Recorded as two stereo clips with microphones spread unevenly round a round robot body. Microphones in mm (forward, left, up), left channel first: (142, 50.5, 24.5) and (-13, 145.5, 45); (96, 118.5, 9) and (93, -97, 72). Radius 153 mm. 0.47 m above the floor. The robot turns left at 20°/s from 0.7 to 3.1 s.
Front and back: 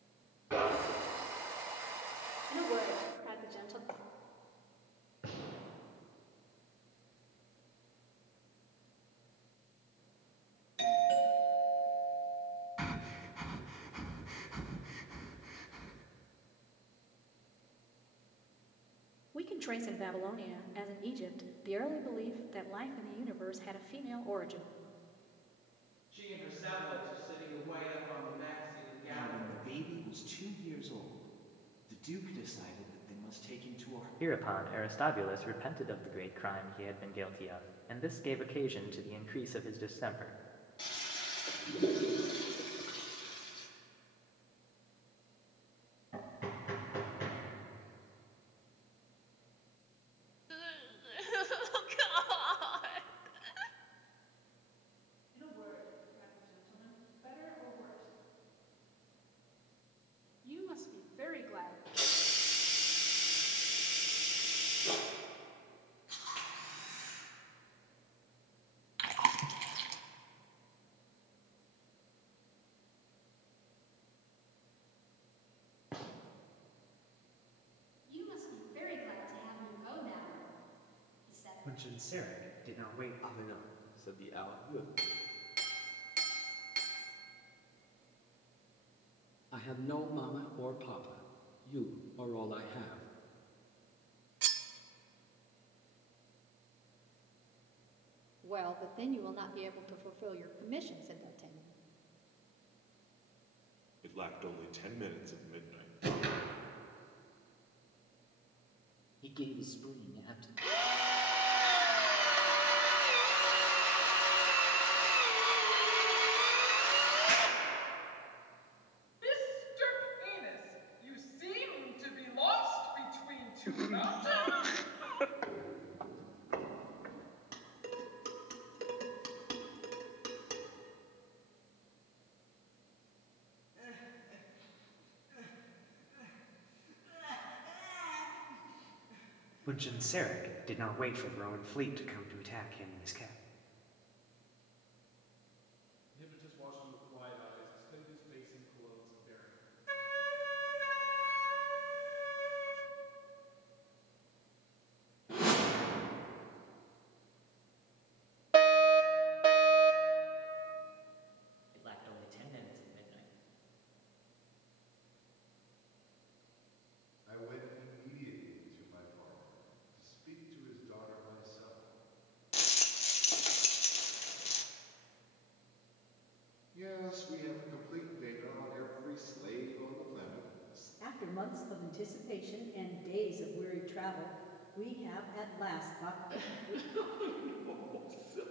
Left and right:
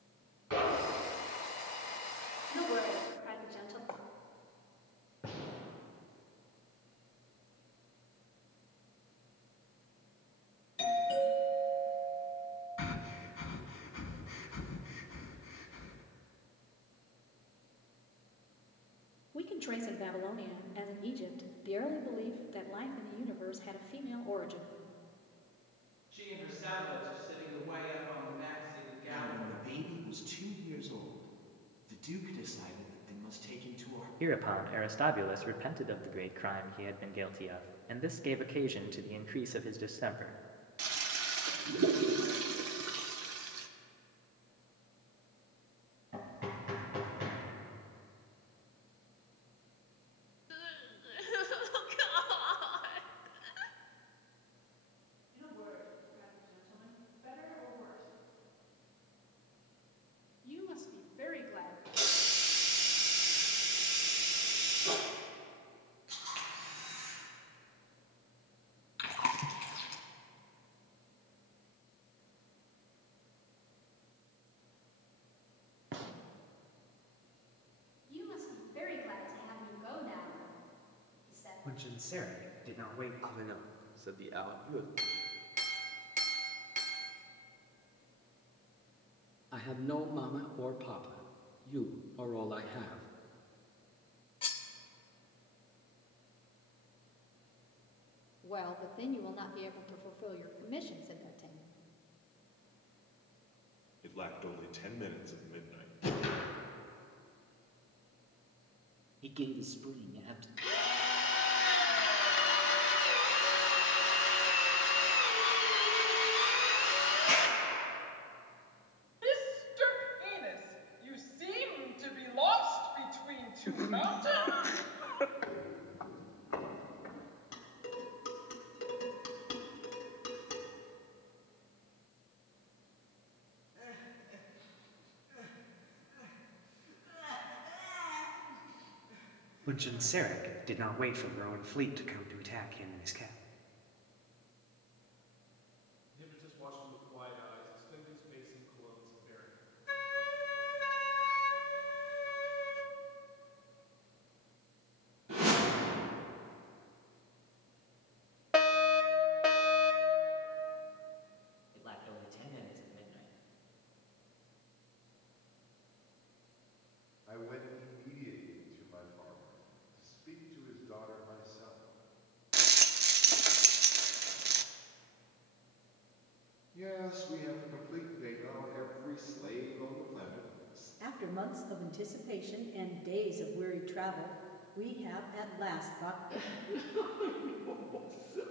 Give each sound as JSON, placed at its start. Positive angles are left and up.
{"t": 0.5, "sound": "knocking", "azimuth_deg": -130, "distance_m": 3.0}
{"t": 2.5, "sound": "a woman speaking", "azimuth_deg": 100, "distance_m": 1.6}
{"t": 3.9, "sound": "writing", "azimuth_deg": 25, "distance_m": 1.3}
{"t": 5.2, "sound": "a gunshot", "azimuth_deg": 170, "distance_m": 5.0}
{"t": 10.8, "sound": "a doorbell", "azimuth_deg": 145, "distance_m": 3.5}
{"t": 12.8, "sound": "breathing", "azimuth_deg": 60, "distance_m": 1.2}
{"t": 19.3, "sound": "a woman speaking", "azimuth_deg": 55, "distance_m": 1.4}
{"t": 26.1, "sound": "a woman speaking", "azimuth_deg": -95, "distance_m": 4.5}
{"t": 29.1, "sound": "a man speaking", "azimuth_deg": -115, "distance_m": 2.5}
{"t": 34.2, "sound": "a man speaking", "azimuth_deg": -80, "distance_m": 0.7}
{"t": 40.8, "sound": "a toilet flushing", "azimuth_deg": -90, "distance_m": 0.8}
{"t": 46.1, "sound": "knocking", "azimuth_deg": -150, "distance_m": 4.0}
{"t": 50.5, "sound": "crying", "azimuth_deg": 60, "distance_m": 0.7}
{"t": 55.3, "sound": "a woman speaking", "azimuth_deg": -105, "distance_m": 4.5}
{"t": 60.4, "sound": "a woman speaking", "azimuth_deg": 70, "distance_m": 1.8}
{"t": 61.9, "sound": "a hiss", "azimuth_deg": -120, "distance_m": 2.0}
{"t": 66.1, "sound": "a camera shutter", "azimuth_deg": -125, "distance_m": 4.0}
{"t": 69.0, "sound": "chewing", "azimuth_deg": 155, "distance_m": 0.6}
{"t": 75.9, "sound": "a gunshot", "azimuth_deg": -120, "distance_m": 0.9}
{"t": 78.1, "sound": "a woman speaking", "azimuth_deg": 170, "distance_m": 5.0}
{"t": 81.6, "sound": "a man speaking", "azimuth_deg": -170, "distance_m": 1.7}
{"t": 83.2, "sound": "a man speaking", "azimuth_deg": -50, "distance_m": 1.0}
{"t": 85.0, "sound": "a clink", "azimuth_deg": -160, "distance_m": 0.7}
{"t": 89.5, "sound": "a man speaking", "azimuth_deg": 15, "distance_m": 1.1}
{"t": 94.4, "sound": "cutlery clinking", "azimuth_deg": 145, "distance_m": 0.6}
{"t": 98.4, "sound": "a woman speaking", "azimuth_deg": 105, "distance_m": 0.9}
{"t": 104.0, "sound": "a man speaking", "azimuth_deg": 100, "distance_m": 1.3}
{"t": 106.0, "sound": "a whoosh", "azimuth_deg": 125, "distance_m": 2.0}
{"t": 109.2, "sound": "a man speaking", "azimuth_deg": -25, "distance_m": 1.0}
{"t": 110.6, "sound": "a drill", "azimuth_deg": 65, "distance_m": 1.6}
{"t": 117.3, "sound": "a clap", "azimuth_deg": -155, "distance_m": 4.5}
{"t": 119.2, "sound": "a shout", "azimuth_deg": -50, "distance_m": 1.9}
{"t": 123.7, "sound": "laughter", "azimuth_deg": 45, "distance_m": 0.8}
{"t": 125.4, "sound": "footsteps", "azimuth_deg": 45, "distance_m": 0.9}
{"t": 127.5, "sound": "dishes clattering", "azimuth_deg": 115, "distance_m": 1.6}
{"t": 133.8, "sound": "crying", "azimuth_deg": -140, "distance_m": 2.5}
{"t": 139.7, "sound": "a man speaking", "azimuth_deg": -95, "distance_m": 0.8}
{"t": 146.1, "sound": "a man speaking", "azimuth_deg": -140, "distance_m": 3.0}
{"t": 149.9, "sound": "a flute", "azimuth_deg": 45, "distance_m": 1.1}
{"t": 155.3, "sound": "a whoosh", "azimuth_deg": -120, "distance_m": 5.0}
{"t": 158.5, "sound": "a fire alarm", "azimuth_deg": 135, "distance_m": 1.6}
{"t": 161.7, "sound": "a man speaking", "azimuth_deg": 155, "distance_m": 3.0}
{"t": 167.3, "sound": "a man speaking", "azimuth_deg": 175, "distance_m": 5.0}
{"t": 172.5, "sound": "a rattle", "azimuth_deg": -45, "distance_m": 0.6}
{"t": 176.7, "sound": "a man speaking", "azimuth_deg": -175, "distance_m": 4.0}
{"t": 181.0, "sound": "a woman speaking", "azimuth_deg": -75, "distance_m": 1.2}
{"t": 186.3, "sound": "a giggle", "azimuth_deg": 180, "distance_m": 4.5}